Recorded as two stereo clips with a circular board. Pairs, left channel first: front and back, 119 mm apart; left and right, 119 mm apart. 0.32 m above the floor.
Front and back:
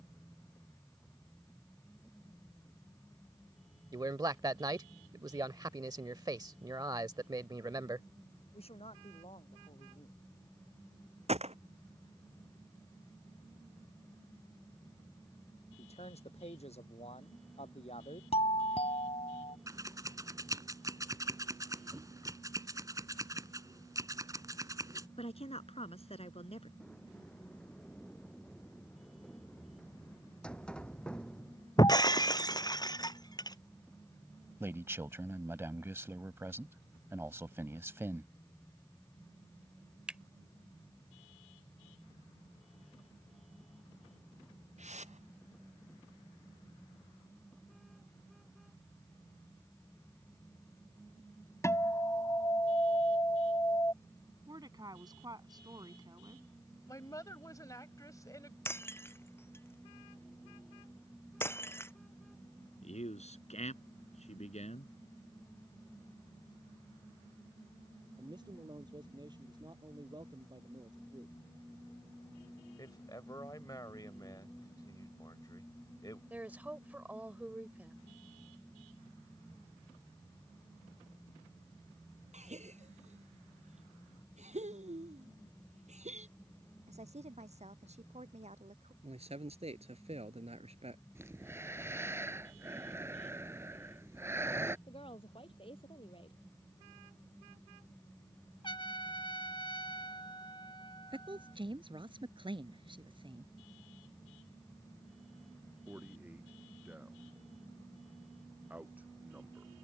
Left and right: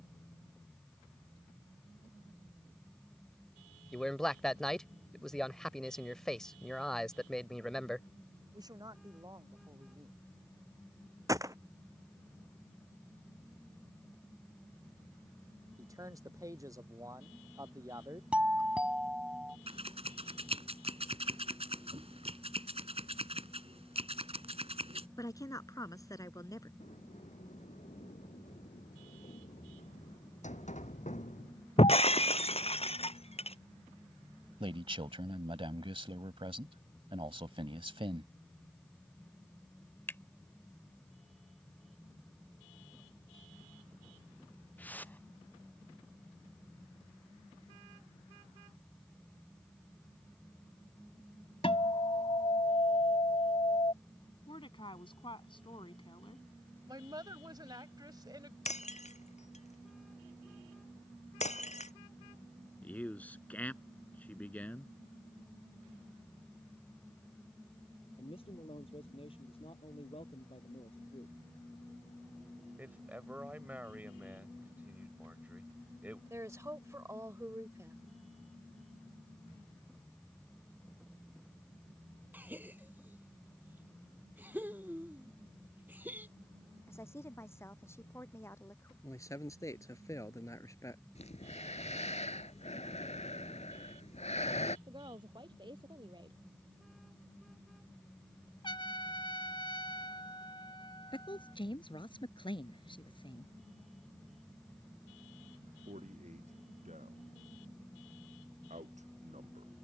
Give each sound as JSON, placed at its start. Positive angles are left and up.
{"t": 3.9, "sound": "a man speaking", "azimuth_deg": 170}
{"t": 8.5, "sound": "a man speaking", "azimuth_deg": -35}
{"t": 11.3, "sound": "a gunshot", "azimuth_deg": -155}
{"t": 15.8, "sound": "a man speaking", "azimuth_deg": -30}
{"t": 18.3, "sound": "a doorbell", "azimuth_deg": -10}
{"t": 19.7, "sound": "scissors", "azimuth_deg": -120}
{"t": 25.2, "sound": "a woman speaking", "azimuth_deg": 30}
{"t": 26.8, "sound": "a sliding door", "azimuth_deg": 80}
{"t": 31.8, "sound": "breaking glass", "azimuth_deg": 55}
{"t": 34.6, "sound": "a man speaking", "azimuth_deg": -115}
{"t": 40.1, "sound": "a finger snap", "azimuth_deg": 115}
{"t": 44.8, "sound": "a whoosh", "azimuth_deg": 165}
{"t": 51.6, "sound": "a guitar", "azimuth_deg": 60}
{"t": 54.5, "sound": "a woman speaking", "azimuth_deg": 130}
{"t": 56.9, "sound": "a woman speaking", "azimuth_deg": -50}
{"t": 58.7, "sound": "breaking glass", "azimuth_deg": 70}
{"t": 62.8, "sound": "a man speaking", "azimuth_deg": 15}
{"t": 68.2, "sound": "a man speaking", "azimuth_deg": 130}
{"t": 72.8, "sound": "a man speaking", "azimuth_deg": -25}
{"t": 76.3, "sound": "a woman speaking", "azimuth_deg": -120}
{"t": 82.3, "sound": "a gasp", "azimuth_deg": -165}
{"t": 86.9, "sound": "a woman speaking", "azimuth_deg": 160}
{"t": 89.0, "sound": "a man speaking", "azimuth_deg": 155}
{"t": 91.2, "sound": "breathing", "azimuth_deg": 110}
{"t": 94.9, "sound": "a woman speaking", "azimuth_deg": -40}
{"t": 98.6, "sound": "a trumpet", "azimuth_deg": 45}
{"t": 101.1, "sound": "a woman speaking", "azimuth_deg": 135}
{"t": 105.9, "sound": "a man speaking", "azimuth_deg": -105}